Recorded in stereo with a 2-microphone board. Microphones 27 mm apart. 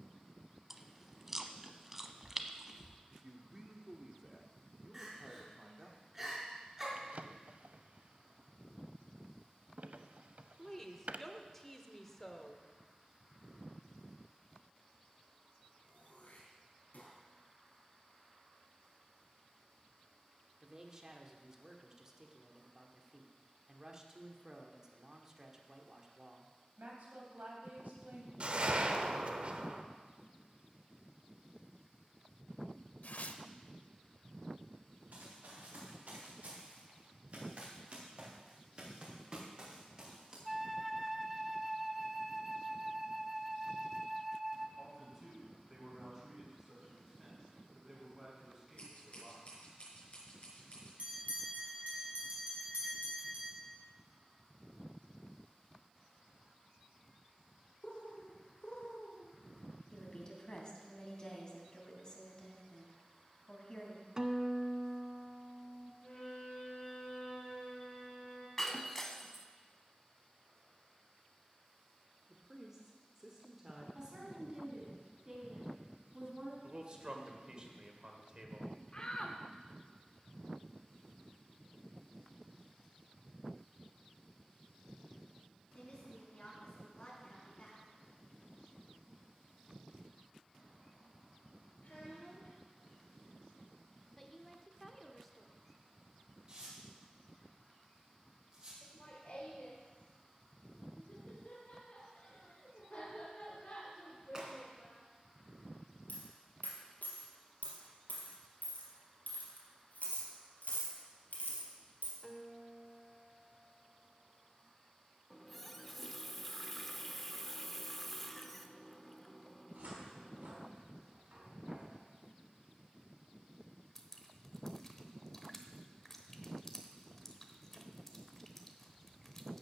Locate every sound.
0.7 s chewing: 10° right (ahead or behind), 0.8 m
3.1 s a man speaking: 20° right (ahead or behind), 1.2 m
4.9 s crying: 15° right (ahead or behind), 3.5 m
7.0 s a drawer: 65° right (ahead or behind), 0.5 m
10.6 s a woman speaking: 10° left (ahead or behind), 1.2 m
15.8 s throat clearing: 65° left (ahead or behind), 3 m
20.6 s a man speaking: 25° right (ahead or behind), 1.3 m
26.8 s a woman speaking: 70° right (ahead or behind), 3.5 m
28.4 s a whoosh: 45° right (ahead or behind), 0.9 m
33.0 s tearing paper: 70° left (ahead or behind), 0.7 m
35.1 s running footsteps: 70° right (ahead or behind), 4.5 m; by 40.4 s 25° right (ahead or behind), 4 m
40.5 s a flute: 5° right (ahead or behind), 1.0 m
44.8 s a man speaking: 25° right (ahead or behind), 3.5 m
48.8 s scissors: 50° left (ahead or behind), 5 m
51.0 s a bell: 60° right (ahead or behind), 4 m
57.8 s a bird: 45° left (ahead or behind), 1.5 m
59.9 s a woman speaking: 30° left (ahead or behind), 3 m
64.2 s a guitar: 25° right (ahead or behind), 0.8 m
66.0 s a violin: 50° left (ahead or behind), 5.5 m
68.6 s breaking glass: 15° left (ahead or behind), 1.1 m
72.3 s a woman speaking: 10° right (ahead or behind), 1.2 m
74.0 s a woman speaking: 25° right (ahead or behind), 4 m
76.6 s a man speaking: 35° right (ahead or behind), 1.9 m
78.9 s a shout: 30° left (ahead or behind), 1.0 m
85.7 s a woman speaking: 40° left (ahead or behind), 5.5 m
91.8 s a child speaking: 55° left (ahead or behind), 5 m
94.1 s a woman speaking: 5° left (ahead or behind), 0.8 m
96.5 s tearing paper: 40° right (ahead or behind), 4.5 m
98.8 s laughter: 55° left (ahead or behind), 1.9 m
104.3 s a crack: 30° right (ahead or behind), 3 m
106.1 s a dropped coin: 80° left, 3 m
112.2 s a guitar: 10° left (ahead or behind), 1.2 m
115.3 s a running tap: 5° left (ahead or behind), 0.7 m
119.7 s a cupboard door: 75° right (ahead or behind), 4 m
124.0 s dripping: 15° left (ahead or behind), 1.1 m